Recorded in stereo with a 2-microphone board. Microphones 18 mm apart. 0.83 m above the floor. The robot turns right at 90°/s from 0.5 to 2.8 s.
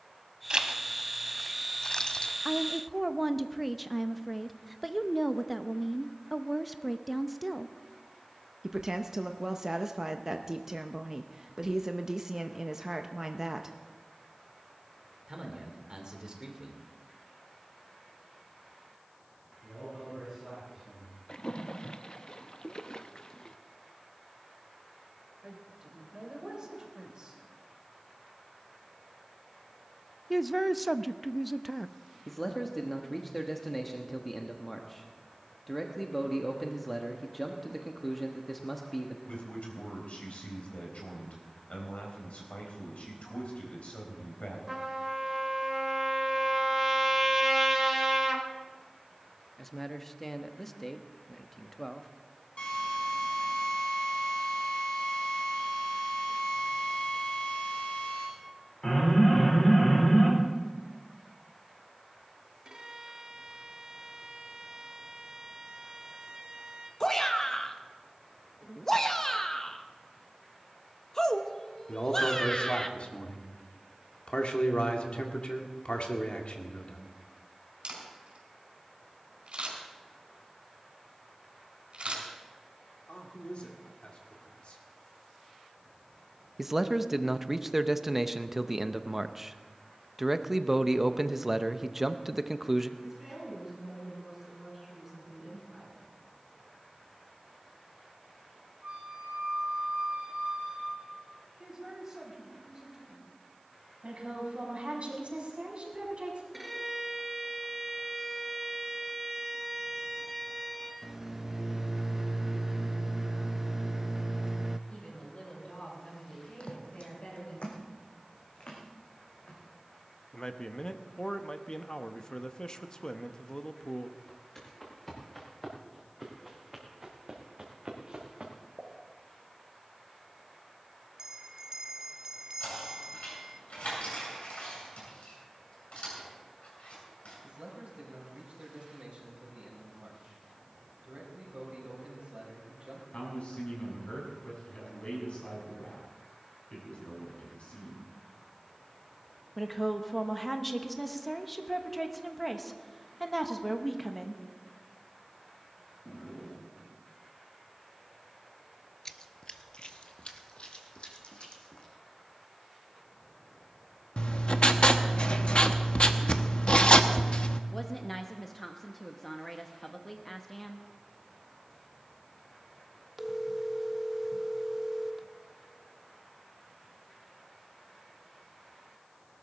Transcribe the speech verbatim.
I am a poor one to preach, I am afraid, but you know what that will mean. A worse breakdown still. He pretends to look well satisfied, that deep Teremboni, but he is a Medician in his heart, mind that. Kamanya, answer discreetly. No hunger is slack this morning. I didn't know there was such a prince. He is very subject to these attacks. His letters did not reach their destination till the end of March. Directly Bodhi opened his letter, he jumped to the conclusion that this must be the... With which words she seized that joint, and laughing spitefully, she twisted it suddenly back. As matters stand at this date, nineteen twelve, and also very slack this morning. Partially rise of temperature, partially reaction, no doubt. Ah, who is it? Asked the prince. His letters did not reach their destination till the end of March. Directly Bodhi opened his letter, he jumped to the conclusion... His failure was one of the most illustrious of the empire. And no formal handshake is necessary, she perpetrates. Even the little dogs under the table fare better than... It might be a minute, or it might be an hour before the fish would swim into the little pool. Letters did not reach their destination until the end of March. Directly Bodhi opened his letter, he jumped... Town was singing on the earth, but he had laid aside the wrath. It was nowhere to be seen. When a cold, formal handshake is necessary, she perpetrates an embrace. And that is where we come in. Wasn't it nice of Miss Thompson to exonerate us publicly? Asked Anne.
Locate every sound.
0.5 s a zipper: 45° right (ahead or behind), 0.9 m; by 2.3 s 45° left (ahead or behind), 0.9 m
2.5 s a woman speaking: 35° right, 0.6 m; by 7.7 s straight ahead, 0.6 m
8.6 s a woman speaking: 25° right (ahead or behind), 0.6 m
15.3 s a man speaking: 40° right (ahead or behind), 2.5 m
19.6 s a man speaking: centre (ahead or behind), 8 m
21.3 s a splash: 40° left (ahead or behind), 0.6 m
25.4 s a woman speaking: 40° right (ahead or behind), 3.5 m
30.3 s a man speaking: centre (ahead or behind), 0.5 m
32.3 s a man speaking: 5° left (ahead or behind), 1.0 m
39.3 s a man speaking: 85° left, 4 m
44.7 s a trumpet: 15° right (ahead or behind), 1.8 m
49.6 s a man speaking: 15° left (ahead or behind), 0.9 m
52.6 s a drill: 60° left (ahead or behind), 6.5 m
58.8 s an alarm: 30° left (ahead or behind), 3 m
62.6 s a violin: 40° right (ahead or behind), 1.3 m
67.0 s a shout: 25° left (ahead or behind), 1.0 m
71.9 s a man speaking: 65° left (ahead or behind), 1.8 m
77.8 s a camera shutter: 65° right (ahead or behind), 4.5 m
83.1 s a man speaking: 65° left (ahead or behind), 2.5 m
86.6 s a man speaking: 15° right (ahead or behind), 0.6 m
93.0 s a woman speaking: 10° right (ahead or behind), 9 m
98.8 s a flute: 65° right (ahead or behind), 3.5 m
101.6 s a man speaking: 30° right (ahead or behind), 5.5 m
104.0 s a woman speaking: 70° right (ahead or behind), 5 m
106.5 s a violin: 5° right (ahead or behind), 2 m
111.0 s a microwave: 15° right (ahead or behind), 0.5 m
114.9 s a woman speaking: 75° left (ahead or behind), 8.5 m
116.6 s footsteps: 60° left (ahead or behind), 2 m; by 119.6 s 80° left, 5.5 m
120.3 s a man speaking: 40° left (ahead or behind), 0.8 m
124.3 s footsteps: 25° left (ahead or behind), 5 m; by 128.5 s 60° right (ahead or behind), 3.5 m
128.8 s a pop: 65° right (ahead or behind), 3 m
131.2 s a bell: 30° right (ahead or behind), 0.9 m
132.6 s knocking: 85° left, 8 m
137.4 s a man speaking: 70° right (ahead or behind), 5 m
143.1 s a man speaking: 80° left, 6 m
149.6 s a woman speaking: 5° left (ahead or behind), 1.1 m
156.1 s a drawer: 30° left (ahead or behind), 8.5 m
159.1 s running footsteps: 25° left (ahead or behind), 0.8 m; by 161.9 s 60° left (ahead or behind), 3.5 m
164.2 s writing: 55° left (ahead or behind), 0.8 m
167.7 s a woman speaking: 10° left (ahead or behind), 0.8 m
173.2 s a phone ringing: 10° right (ahead or behind), 1.0 m